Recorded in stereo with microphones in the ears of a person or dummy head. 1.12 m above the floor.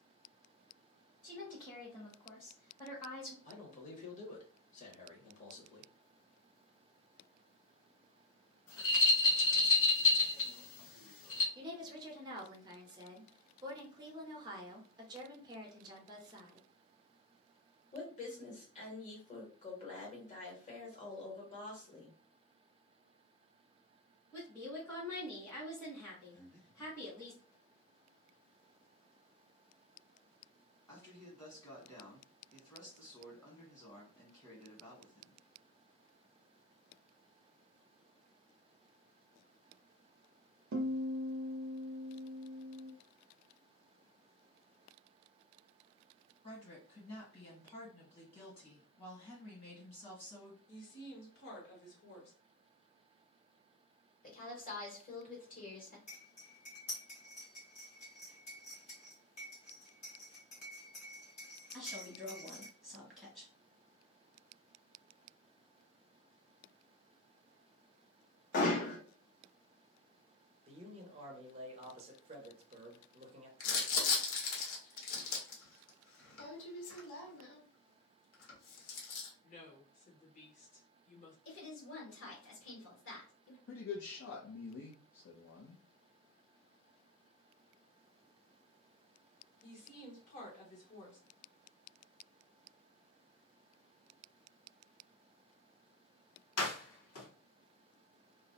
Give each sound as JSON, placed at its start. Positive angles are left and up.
{"t": 1.2, "sound": "a woman speaking", "side_deg": 30, "distance_m": 0.9}
{"t": 3.5, "sound": "a man speaking", "side_deg": 40, "distance_m": 1.0}
{"t": 8.7, "sound": "a rattle", "side_deg": 70, "distance_m": 1.4}
{"t": 11.6, "sound": "a woman speaking", "side_deg": -25, "distance_m": 0.6}
{"t": 17.9, "sound": "a woman speaking", "side_deg": 45, "distance_m": 1.1}
{"t": 24.3, "sound": "a woman speaking", "side_deg": 25, "distance_m": 1.2}
{"t": 26.3, "sound": "breathing", "side_deg": 20, "distance_m": 0.9}
{"t": 30.9, "sound": "a man speaking", "side_deg": 30, "distance_m": 1.1}
{"t": 40.7, "sound": "a guitar", "side_deg": -70, "distance_m": 0.5}
{"t": 46.4, "sound": "a woman speaking", "side_deg": 35, "distance_m": 1.3}
{"t": 50.7, "sound": "a woman speaking", "side_deg": 60, "distance_m": 1.2}
{"t": 54.2, "sound": "a woman speaking", "side_deg": 50, "distance_m": 1.2}
{"t": 56.1, "sound": "cutlery clinking", "side_deg": 45, "distance_m": 1.2}
{"t": 61.7, "sound": "a woman speaking", "side_deg": -5, "distance_m": 1.2}
{"t": 68.5, "sound": "hammering", "side_deg": 65, "distance_m": 0.8}
{"t": 70.7, "sound": "a man speaking", "side_deg": -35, "distance_m": 0.6}
{"t": 73.6, "sound": "crumpling", "side_deg": 70, "distance_m": 1.0}
{"t": 79.4, "sound": "a woman speaking", "side_deg": 50, "distance_m": 1.1}
{"t": 81.5, "sound": "a woman speaking", "side_deg": 65, "distance_m": 1.3}
{"t": 83.7, "sound": "a man speaking", "side_deg": 70, "distance_m": 0.6}
{"t": 89.6, "sound": "a woman speaking", "side_deg": 50, "distance_m": 1.1}
{"t": 96.6, "sound": "a door slam", "side_deg": 75, "distance_m": 1.5}